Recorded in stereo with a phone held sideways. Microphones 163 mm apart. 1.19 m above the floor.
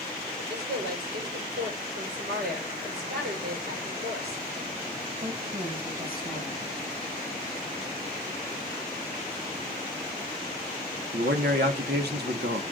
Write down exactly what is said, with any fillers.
Israelites came forth from Samaria and scattered the attacking force. The ordinary occupations were gone.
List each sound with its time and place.
0.4 s a woman speaking: 85° right, 5.5 m
5.2 s a woman speaking: 70° right (ahead or behind), 6.5 m
11.1 s a man speaking: 85° right, 2 m